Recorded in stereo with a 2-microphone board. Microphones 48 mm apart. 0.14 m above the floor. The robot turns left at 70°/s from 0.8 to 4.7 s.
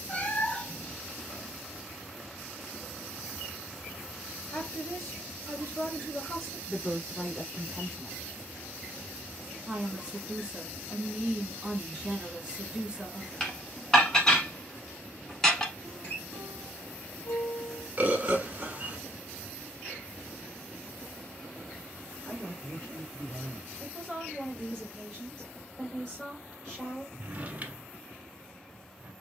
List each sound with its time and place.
0.1 s a cat meowing: 20° left (ahead or behind), 1.7 m; by 0.9 s 15° left (ahead or behind), 1.7 m
4.5 s a woman speaking: 45° left (ahead or behind), 1.4 m; by 6.6 s 40° left (ahead or behind), 1.4 m
6.7 s a woman speaking: 15° left (ahead or behind), 1.2 m
9.7 s a woman speaking: 20° right (ahead or behind), 1.2 m
13.4 s dishes clattering: 15° left (ahead or behind), 0.8 m
15.8 s a guitar: 40° left (ahead or behind), 1.1 m
18.0 s a bird: 30° right (ahead or behind), 0.9 m
22.2 s a man speaking: 30° left (ahead or behind), 2 m
23.8 s a woman speaking: 15° left (ahead or behind), 1.4 m
27.1 s a drawer: 30° right (ahead or behind), 0.7 m